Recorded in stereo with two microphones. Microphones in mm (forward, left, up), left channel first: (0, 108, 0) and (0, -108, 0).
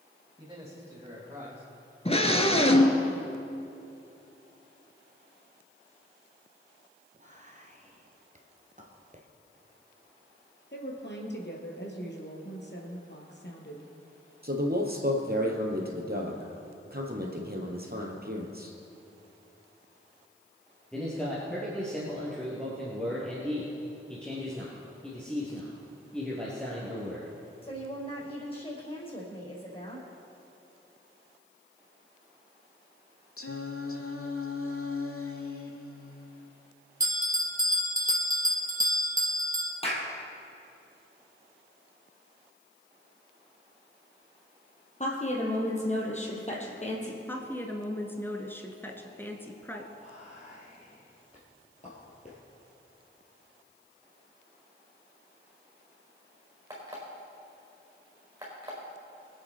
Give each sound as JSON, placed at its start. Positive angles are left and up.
{"t": 0.4, "sound": "a man speaking", "side_deg": -20, "distance_m": 5.0}
{"t": 2.0, "sound": "a scream", "side_deg": 30, "distance_m": 1.3}
{"t": 7.1, "sound": "whispering", "side_deg": -35, "distance_m": 1.7}
{"t": 10.7, "sound": "a woman speaking", "side_deg": 50, "distance_m": 2.5}
{"t": 14.4, "sound": "a man speaking", "side_deg": -45, "distance_m": 2.0}
{"t": 20.9, "sound": "a man speaking", "side_deg": 5, "distance_m": 2.5}
{"t": 27.6, "sound": "a woman speaking", "side_deg": 25, "distance_m": 5.0}
{"t": 33.4, "sound": "singing", "side_deg": 75, "distance_m": 1.3}
{"t": 37.0, "sound": "a bell", "side_deg": -40, "distance_m": 1.1}
{"t": 39.8, "sound": "a clap", "side_deg": 25, "distance_m": 2.5}
{"t": 45.0, "sound": "a woman speaking", "side_deg": 30, "distance_m": 2.5}
{"t": 47.3, "sound": "a woman speaking", "side_deg": 10, "distance_m": 1.2}
{"t": 49.9, "sound": "whispering", "side_deg": 30, "distance_m": 2.5}
{"t": 56.7, "sound": "an alarm clock", "side_deg": -15, "distance_m": 4.5}